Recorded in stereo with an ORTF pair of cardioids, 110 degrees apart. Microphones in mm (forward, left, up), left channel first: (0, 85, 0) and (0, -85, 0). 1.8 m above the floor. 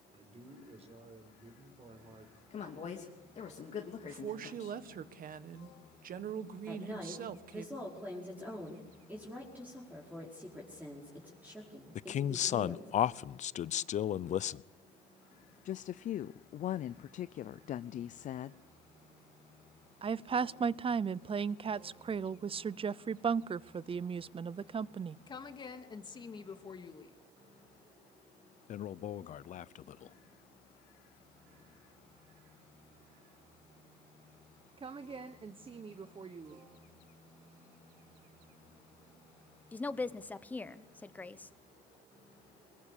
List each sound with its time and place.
0.1 s a man speaking: 35° right, 6 m
2.5 s a woman speaking: 40° left, 3 m
4.0 s a woman speaking: 55° right, 1.5 m
6.7 s a woman speaking: 10° right, 5 m
11.9 s a man speaking: 45° left, 0.7 m
15.7 s a woman speaking: 50° left, 0.6 m
20.0 s a woman speaking: 30° right, 0.6 m
25.3 s a woman speaking: 25° left, 2.5 m
28.7 s a man speaking: 50° left, 0.9 m
34.8 s a woman speaking: 30° right, 1.1 m
39.7 s a woman speaking: 10° left, 1.2 m